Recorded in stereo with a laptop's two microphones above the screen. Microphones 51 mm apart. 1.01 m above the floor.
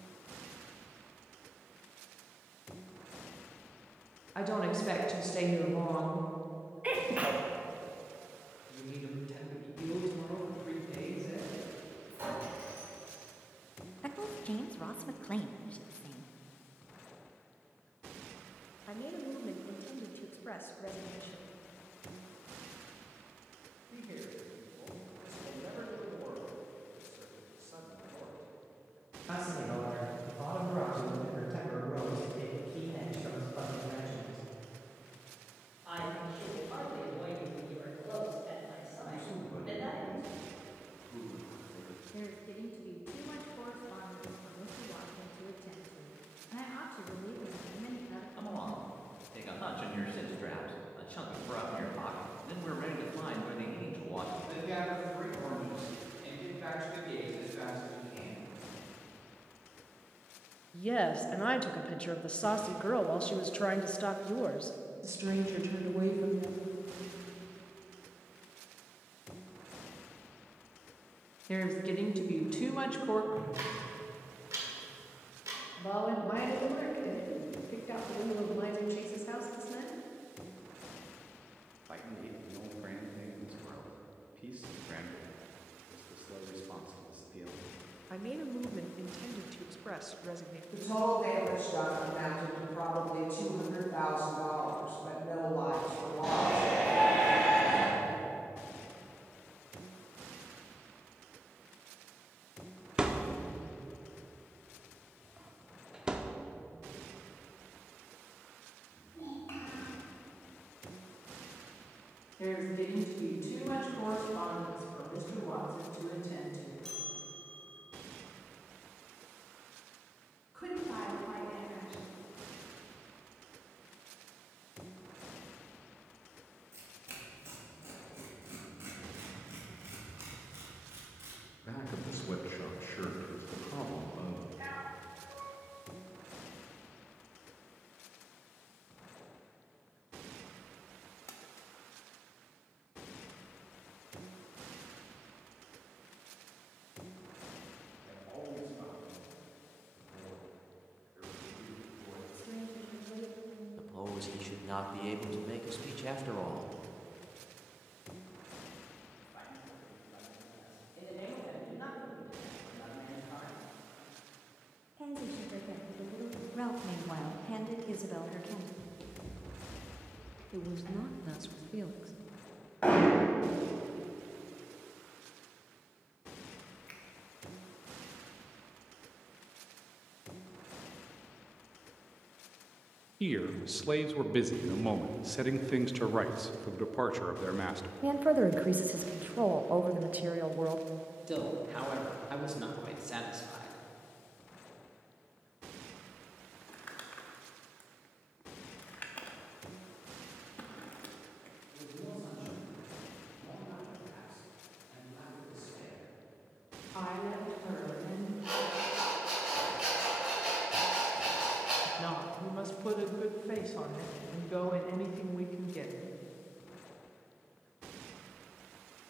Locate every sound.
4.3 s a woman speaking: 15° left (ahead or behind), 0.8 m
6.8 s a sneeze: 30° right (ahead or behind), 0.6 m
8.7 s a man speaking: 10° left (ahead or behind), 1.0 m
12.1 s a clink: 50° right (ahead or behind), 3 m
14.0 s a woman speaking: 25° left (ahead or behind), 0.6 m
18.9 s a woman speaking: 45° left (ahead or behind), 0.9 m
23.9 s a man speaking: 65° right (ahead or behind), 1.3 m
29.3 s a man speaking: centre (ahead or behind), 0.9 m
35.9 s a woman speaking: 15° right (ahead or behind), 3.5 m
39.0 s a man speaking: 55° left (ahead or behind), 1.3 m
42.1 s a woman speaking: 40° left (ahead or behind), 0.8 m
48.4 s a man speaking: 30° left (ahead or behind), 1.8 m
54.5 s a man speaking: 10° right (ahead or behind), 3 m
60.7 s a woman speaking: 20° left (ahead or behind), 0.6 m
65.0 s a woman speaking: 65° right (ahead or behind), 1.1 m
71.5 s a woman speaking: 20° left (ahead or behind), 1.0 m
73.3 s ticking: 75° right (ahead or behind), 1.6 m
75.8 s a woman speaking: 50° left (ahead or behind), 1.1 m
81.9 s a man speaking: 30° right (ahead or behind), 0.9 m
88.1 s a woman speaking: 5° right (ahead or behind), 0.6 m
90.7 s a woman speaking: 40° left (ahead or behind), 1.4 m
96.2 s a shout: centre (ahead or behind), 1.7 m
103.0 s a thud: 15° right (ahead or behind), 0.6 m
108.9 s a child speaking: 65° left (ahead or behind), 3 m
112.4 s a woman speaking: 60° left (ahead or behind), 2.5 m
116.8 s a bell: 10° left (ahead or behind), 1.1 m
120.5 s a woman speaking: 5° right (ahead or behind), 1.4 m
126.7 s tearing paper: 55° right (ahead or behind), 1.6 m
131.6 s a man speaking: 50° left (ahead or behind), 1.0 m
134.6 s a man speaking: 70° right (ahead or behind), 2.5 m
141.3 s crumpling: 65° left (ahead or behind), 0.7 m
148.0 s a man speaking: 45° right (ahead or behind), 3.5 m
152.3 s a woman speaking: 40° left (ahead or behind), 1.7 m
153.8 s a man speaking: 5° left (ahead or behind), 0.8 m
159.2 s a man speaking: 70° left (ahead or behind), 1.8 m
165.0 s a woman speaking: 45° right (ahead or behind), 0.6 m
166.5 s a woman speaking: 20° left (ahead or behind), 1.0 m
168.8 s running footsteps: 10° left (ahead or behind), 1.3 m; by 171.5 s 5° left (ahead or behind), 3 m
170.5 s a woman speaking: 10° right (ahead or behind), 0.7 m
172.8 s hammering: 30° left (ahead or behind), 1.5 m
176.9 s a finger snap: 25° left (ahead or behind), 0.8 m
183.2 s a man speaking: 5° right (ahead or behind), 0.6 m
188.0 s a woman speaking: 35° right (ahead or behind), 0.5 m
191.3 s a man speaking: 15° right (ahead or behind), 1.4 m
196.6 s crumpling: 35° left (ahead or behind), 0.6 m
201.7 s a man speaking: 5° left (ahead or behind), 2 m
206.9 s a woman speaking: 30° left (ahead or behind), 3 m
208.4 s an alarm clock: 15° right (ahead or behind), 3 m
211.8 s a woman speaking: 15° left (ahead or behind), 0.9 m